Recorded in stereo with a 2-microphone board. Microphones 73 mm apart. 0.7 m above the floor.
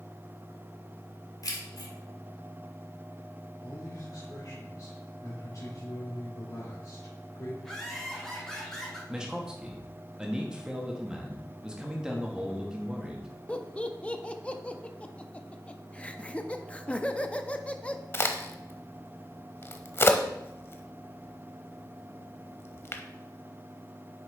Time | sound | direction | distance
1.4 | keys jangling | 60° left (ahead or behind) | 1.6 m
3.6 | a man speaking | 45° left (ahead or behind) | 2.5 m
7.6 | laughter | 5° left (ahead or behind) | 3 m
9.1 | a man speaking | 10° right (ahead or behind) | 1.3 m
13.5 | laughter | 15° left (ahead or behind) | 0.6 m
18.1 | a crack | 35° left (ahead or behind) | 0.7 m